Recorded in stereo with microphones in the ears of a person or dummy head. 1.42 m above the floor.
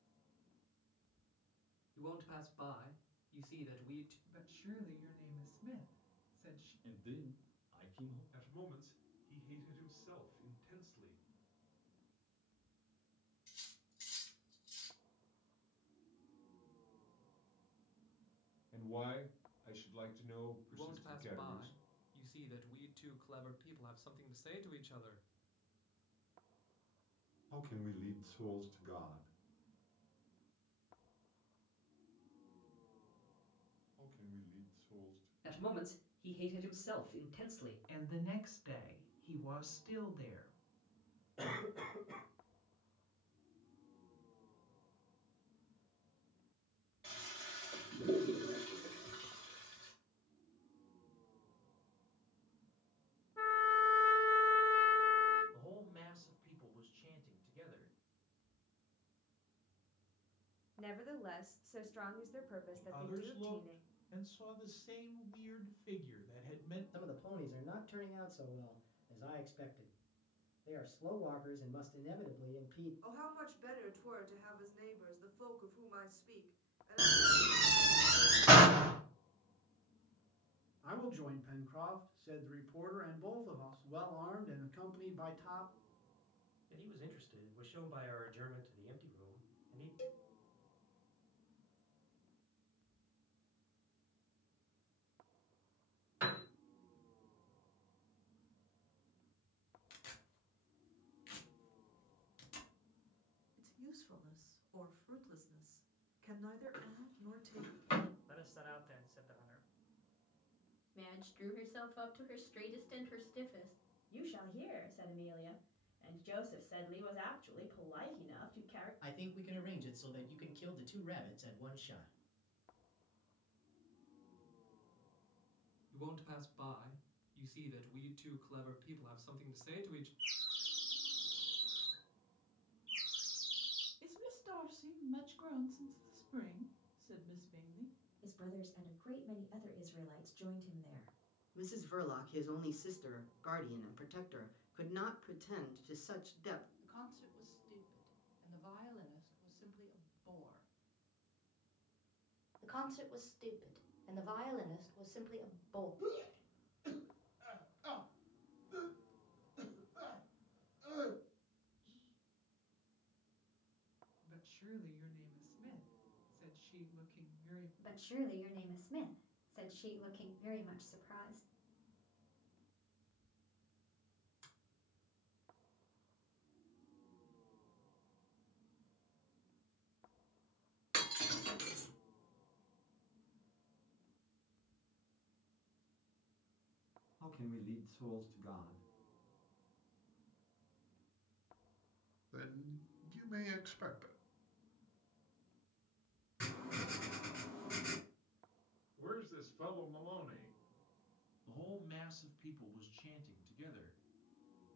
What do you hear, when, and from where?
2.0 s a man speaking: 80° left, 0.5 m
4.2 s a woman speaking: 55° right (ahead or behind), 1.4 m
6.8 s a man speaking: 25° right (ahead or behind), 0.7 m
8.3 s a man speaking: 55° right (ahead or behind), 1.2 m
13.5 s cutlery clinking: 50° left (ahead or behind), 1.0 m
18.7 s a man speaking: 20° left (ahead or behind), 0.7 m
20.7 s a man speaking: 25° left (ahead or behind), 0.5 m
27.5 s a man speaking: 65° right (ahead or behind), 1.1 m
34.0 s a man speaking: 35° right (ahead or behind), 0.9 m
35.4 s a man speaking: 55° left (ahead or behind), 0.5 m
37.9 s a woman speaking: 75° left (ahead or behind), 0.8 m
41.4 s a cough: centre (ahead or behind), 1.4 m
47.0 s a toilet flushing: 25° right (ahead or behind), 1.3 m
53.4 s a trumpet: 15° left (ahead or behind), 0.8 m
55.5 s a man speaking: centre (ahead or behind), 1.3 m
60.8 s a woman speaking: centre (ahead or behind), 0.7 m
62.7 s a man speaking: 20° left (ahead or behind), 0.8 m
66.9 s a man speaking: 50° left (ahead or behind), 0.7 m
73.0 s a woman speaking: 65° right (ahead or behind), 0.6 m
77.0 s a door slam: 10° right (ahead or behind), 0.6 m
80.8 s a man speaking: 5° right (ahead or behind), 1.1 m
86.7 s a man speaking: 35° right (ahead or behind), 1.1 m
90.0 s a cowbell: 40° left (ahead or behind), 1.0 m
96.2 s a piano: 10° right (ahead or behind), 1.4 m
99.9 s tearing paper: 50° left (ahead or behind), 0.6 m
103.6 s a woman speaking: 75° right (ahead or behind), 0.7 m
106.7 s a drawer: 30° left (ahead or behind), 1.1 m
108.3 s a man speaking: 5° right (ahead or behind), 0.7 m
111.0 s a woman speaking: 10° left (ahead or behind), 1.2 m
114.1 s a woman speaking: 35° left (ahead or behind), 0.7 m
119.0 s a man speaking: 40° left (ahead or behind), 0.8 m
125.9 s a man speaking: 70° right (ahead or behind), 0.8 m
130.2 s a bird: 5° left (ahead or behind), 1.4 m
134.0 s a woman speaking: 25° right (ahead or behind), 0.7 m
138.2 s a woman speaking: 15° right (ahead or behind), 1.2 m
141.6 s a man speaking: 55° left (ahead or behind), 0.5 m
146.8 s a woman speaking: 60° left (ahead or behind), 0.9 m
152.6 s a woman speaking: centre (ahead or behind), 1.3 m
156.0 s a shout: 15° right (ahead or behind), 1.4 m
161.8 s whispering: 30° right (ahead or behind), 1.2 m
164.2 s a woman speaking: 60° right (ahead or behind), 0.7 m
167.8 s a woman speaking: 20° left (ahead or behind), 0.7 m
174.4 s a finger snap: 10° right (ahead or behind), 1.4 m
180.9 s breaking glass: 45° right (ahead or behind), 1.5 m
187.2 s a man speaking: 80° left, 1.2 m
192.3 s a man speaking: 50° right (ahead or behind), 0.5 m
196.4 s writing: 5° left (ahead or behind), 1.7 m
199.0 s a man speaking: 45° right (ahead or behind), 1.1 m
201.5 s a man speaking: 65° left (ahead or behind), 1.0 m